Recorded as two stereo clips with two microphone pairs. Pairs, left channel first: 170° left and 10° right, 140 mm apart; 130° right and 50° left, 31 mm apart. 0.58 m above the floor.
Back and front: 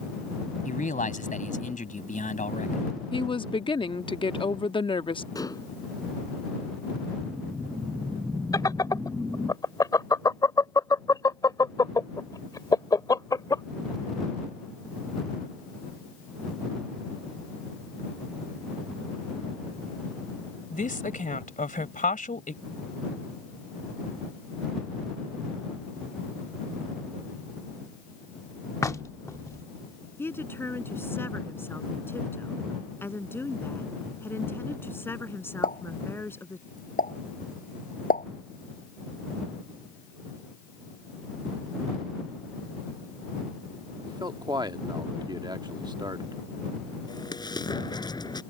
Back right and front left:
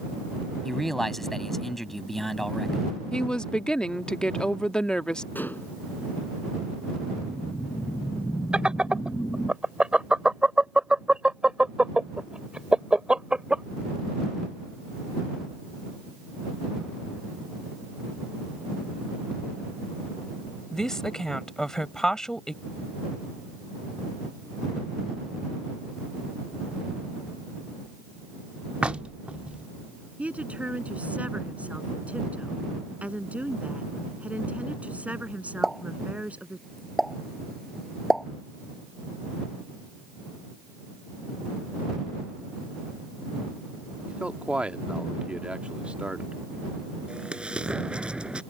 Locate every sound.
0.7 s a man speaking: 150° left
3.1 s a woman speaking: 175° right
5.3 s dishes clattering: 130° right
7.2 s a whoosh: 100° right
8.5 s laughter: 105° left
20.7 s a woman speaking: 160° left
28.8 s knocking: 100° left
30.2 s a woman speaking: 95° left
35.6 s a pop: 150° left
44.1 s a man speaking: 30° left
47.1 s an explosion: 110° left